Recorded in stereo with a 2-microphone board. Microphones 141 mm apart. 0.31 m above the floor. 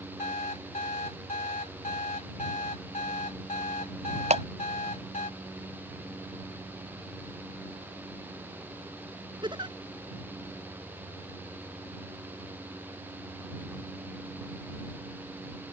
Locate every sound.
0.2 s an alarm clock: 60° left (ahead or behind)
4.3 s a clap: 55° right (ahead or behind)
9.4 s a giggle: 35° right (ahead or behind)